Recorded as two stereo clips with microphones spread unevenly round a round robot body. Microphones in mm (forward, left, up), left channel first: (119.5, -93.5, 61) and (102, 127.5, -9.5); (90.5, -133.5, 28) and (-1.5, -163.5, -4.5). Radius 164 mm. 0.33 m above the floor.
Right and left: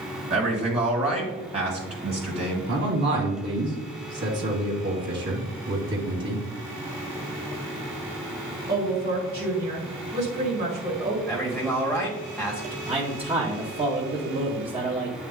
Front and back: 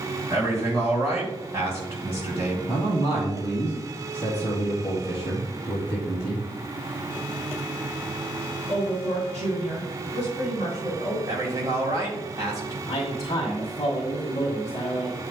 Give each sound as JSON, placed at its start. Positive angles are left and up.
{"t": 0.3, "sound": "a man speaking", "azimuth_deg": 140, "distance_m": 2.0}
{"t": 2.7, "sound": "a man speaking", "azimuth_deg": 110, "distance_m": 2.5}
{"t": 8.7, "sound": "a woman speaking", "azimuth_deg": 125, "distance_m": 3.5}
{"t": 11.3, "sound": "a man speaking", "azimuth_deg": 170, "distance_m": 2.0}
{"t": 12.9, "sound": "a man speaking", "azimuth_deg": 80, "distance_m": 1.2}